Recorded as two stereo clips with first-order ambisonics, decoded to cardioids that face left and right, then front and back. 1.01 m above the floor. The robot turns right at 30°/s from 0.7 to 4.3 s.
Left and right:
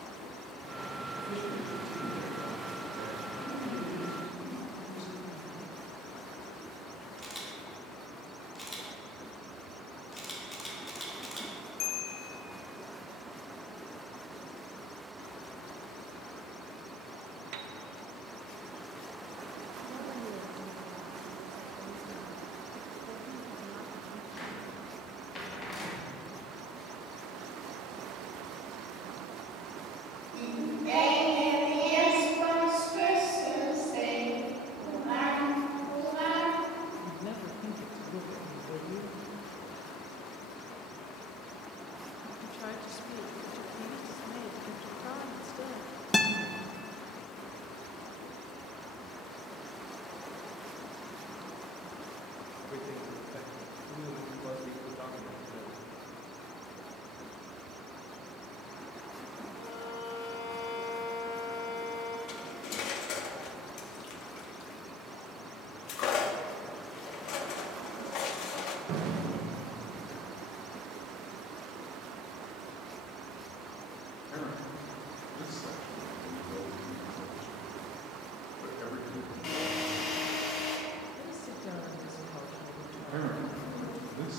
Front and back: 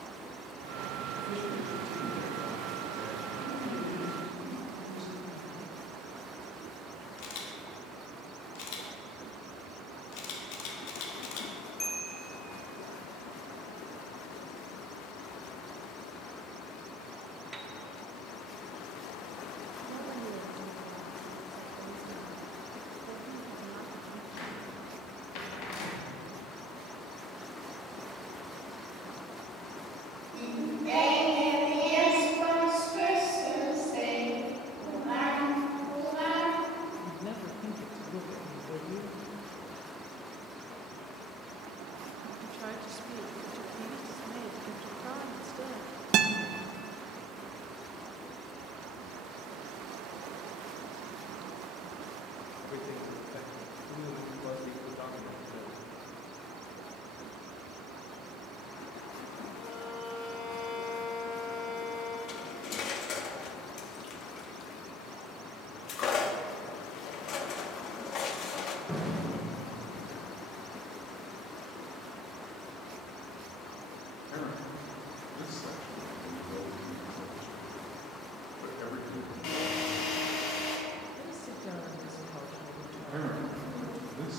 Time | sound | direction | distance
1.2 | a man speaking | 175° right | 2 m
3.4 | a woman speaking | 60° left | 2.5 m
7.2 | a camera shutter | 5° left | 1.8 m
11.8 | a bell | 75° left | 0.9 m
17.5 | a piano | 100° right | 0.9 m
19.9 | a woman speaking | 150° right | 0.6 m
24.3 | a cupboard door | 20° left | 2 m
30.3 | singing | 115° right | 2.5 m
37.0 | a woman speaking | 50° left | 0.6 m
42.4 | a woman speaking | 120° left | 0.7 m
46.1 | a guitar | 170° left | 0.6 m
52.6 | a man speaking | 10° left | 0.8 m
59.5 | a violin | 75° left | 1.6 m
62.3 | cutlery clinking | 50° left | 0.7 m
68.9 | an explosion | 85° right | 1.0 m
74.2 | a man speaking | 25° left | 1.6 m
79.4 | a drill | 35° left | 2 m
81.2 | a woman speaking | 65° left | 0.9 m
83.0 | a man speaking | 105° right | 1.0 m